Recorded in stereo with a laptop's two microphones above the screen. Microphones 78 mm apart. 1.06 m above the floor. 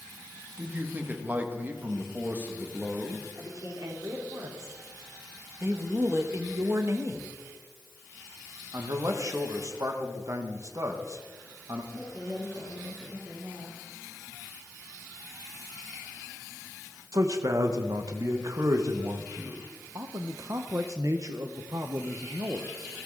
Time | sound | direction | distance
0.6 | a man speaking | 25° right (ahead or behind) | 1.4 m
3.4 | a woman speaking | 45° right (ahead or behind) | 3 m
5.6 | a man speaking | 35° right (ahead or behind) | 1.4 m
8.7 | a man speaking | 45° right (ahead or behind) | 1.2 m
11.9 | a woman speaking | 65° right (ahead or behind) | 6.5 m
17.1 | a man speaking | 50° right (ahead or behind) | 0.9 m
19.9 | a man speaking | 45° right (ahead or behind) | 0.6 m